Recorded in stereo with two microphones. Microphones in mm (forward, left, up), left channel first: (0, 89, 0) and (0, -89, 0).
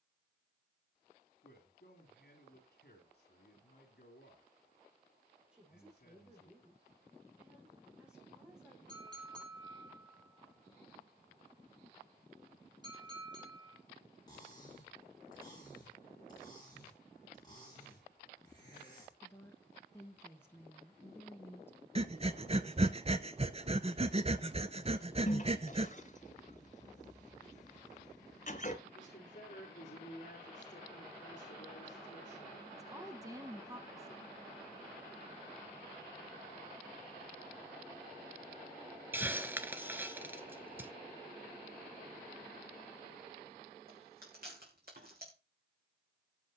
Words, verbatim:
Well, if you don't handle it carefully, it might go up. She And hasn't it's paid her having some. dues. And as far as I know, the dark, thin-faced man in very neat, well-tailored clothes This Confederate was in the act of stepping across the rail station. It's all damn hypocrisy.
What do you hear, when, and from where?
1.4 s a man speaking: 60° left (ahead or behind), 4 m
5.5 s a woman speaking: 5° right (ahead or behind), 6.5 m
8.9 s a clink: 25° right (ahead or behind), 4.5 m
14.3 s cutlery clinking: 25° left (ahead or behind), 7.5 m
19.2 s a woman speaking: 10° left (ahead or behind), 2 m
21.9 s breathing: 35° right (ahead or behind), 0.7 m
25.3 s a toilet flushing: 45° left (ahead or behind), 1.0 m
28.9 s a woman speaking: 45° left (ahead or behind), 7.5 m
32.7 s a woman speaking: 20° right (ahead or behind), 1.2 m
39.1 s a hiss: 10° right (ahead or behind), 0.8 m
43.9 s chewing: 60° right (ahead or behind), 4 m